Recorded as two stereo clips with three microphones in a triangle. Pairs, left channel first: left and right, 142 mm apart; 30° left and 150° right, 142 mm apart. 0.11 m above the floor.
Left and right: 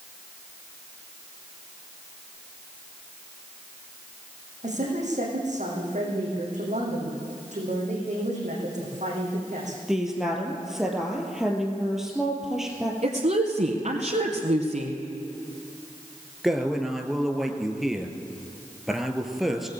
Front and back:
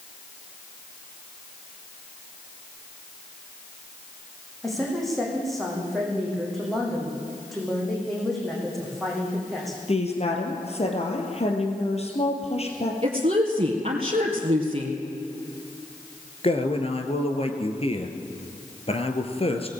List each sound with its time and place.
4.6 s a woman speaking: 60° right, 7 m
9.9 s a woman speaking: 5° right, 3 m
13.0 s a woman speaking: 110° right, 2.5 m
16.4 s a man speaking: straight ahead, 2 m